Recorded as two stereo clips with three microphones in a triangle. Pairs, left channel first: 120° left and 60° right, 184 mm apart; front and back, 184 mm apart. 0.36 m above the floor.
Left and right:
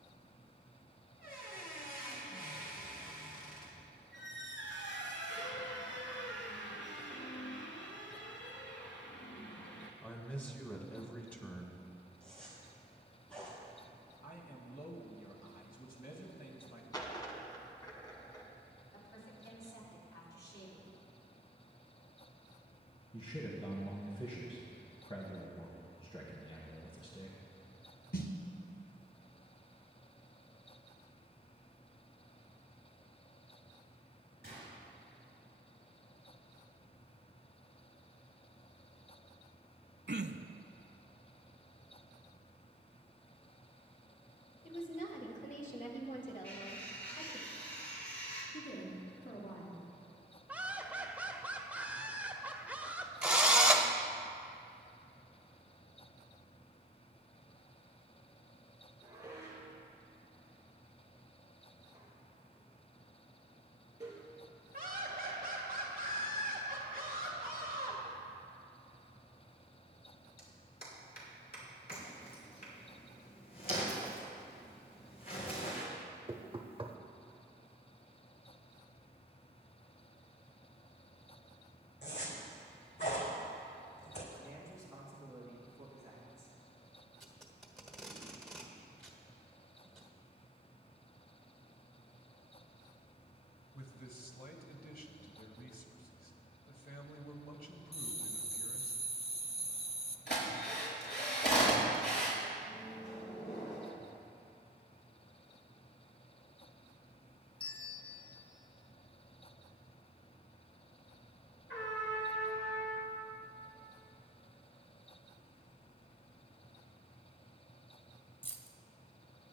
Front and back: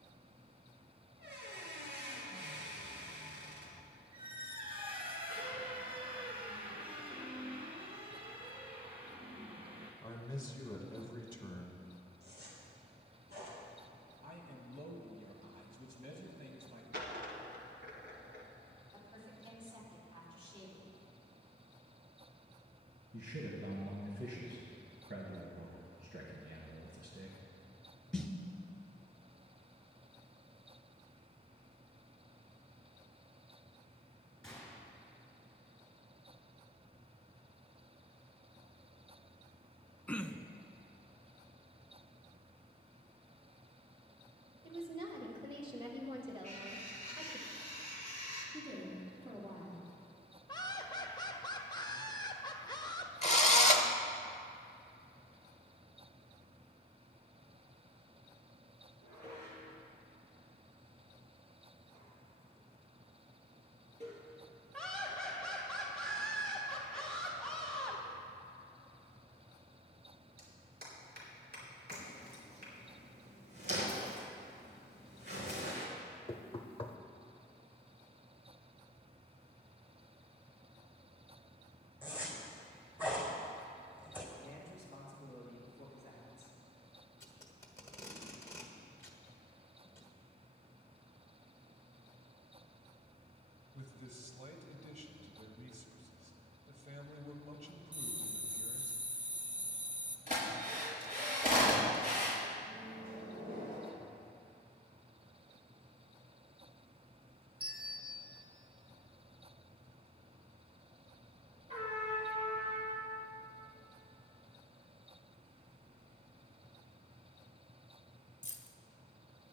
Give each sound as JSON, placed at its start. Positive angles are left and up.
{"t": 1.2, "sound": "a squeak", "azimuth_deg": 155, "distance_m": 3.0}
{"t": 4.1, "sound": "a squeak", "azimuth_deg": 120, "distance_m": 1.9}
{"t": 10.0, "sound": "a man speaking", "azimuth_deg": 45, "distance_m": 1.6}
{"t": 12.2, "sound": "a zipper", "azimuth_deg": -155, "distance_m": 3.5}
{"t": 14.2, "sound": "a man speaking", "azimuth_deg": 150, "distance_m": 2.5}
{"t": 16.9, "sound": "a dropped coin", "azimuth_deg": -170, "distance_m": 1.7}
{"t": 18.9, "sound": "a woman speaking", "azimuth_deg": 120, "distance_m": 5.0}
{"t": 23.1, "sound": "a man speaking", "azimuth_deg": 180, "distance_m": 1.9}
{"t": 28.1, "sound": "a snare drum", "azimuth_deg": 85, "distance_m": 1.5}
{"t": 34.4, "sound": "a gunshot", "azimuth_deg": -85, "distance_m": 5.0}
{"t": 40.1, "sound": "throat clearing", "azimuth_deg": -80, "distance_m": 0.6}
{"t": 44.6, "sound": "a woman speaking", "azimuth_deg": 135, "distance_m": 1.5}
{"t": 46.4, "sound": "cutlery clinking", "azimuth_deg": 130, "distance_m": 3.5}
{"t": 48.5, "sound": "a woman speaking", "azimuth_deg": 125, "distance_m": 5.0}
{"t": 50.5, "sound": "laughter", "azimuth_deg": 5, "distance_m": 0.8}
{"t": 53.2, "sound": "a drill", "azimuth_deg": 20, "distance_m": 1.0}
{"t": 59.0, "sound": "dishes clattering", "azimuth_deg": -130, "distance_m": 4.0}
{"t": 64.7, "sound": "laughter", "azimuth_deg": -85, "distance_m": 2.5}
{"t": 70.4, "sound": "a clap", "azimuth_deg": 150, "distance_m": 4.0}
{"t": 71.9, "sound": "a whoosh", "azimuth_deg": 155, "distance_m": 4.5}
{"t": 76.3, "sound": "knocking", "azimuth_deg": -25, "distance_m": 0.9}
{"t": 82.0, "sound": "a zipper", "azimuth_deg": 100, "distance_m": 4.5}
{"t": 84.3, "sound": "a man speaking", "azimuth_deg": -130, "distance_m": 4.5}
{"t": 87.2, "sound": "tape being pulled", "azimuth_deg": 35, "distance_m": 1.4}
{"t": 93.7, "sound": "a man speaking", "azimuth_deg": 140, "distance_m": 1.6}
{"t": 97.9, "sound": "a bell", "azimuth_deg": 180, "distance_m": 0.6}
{"t": 100.3, "sound": "a drill", "azimuth_deg": 140, "distance_m": 5.0}
{"t": 102.7, "sound": "a microwave", "azimuth_deg": 150, "distance_m": 3.0}
{"t": 107.6, "sound": "a bell", "azimuth_deg": 180, "distance_m": 0.6}
{"t": 111.7, "sound": "a trumpet", "azimuth_deg": 125, "distance_m": 4.5}
{"t": 118.4, "sound": "keys jangling", "azimuth_deg": 45, "distance_m": 0.9}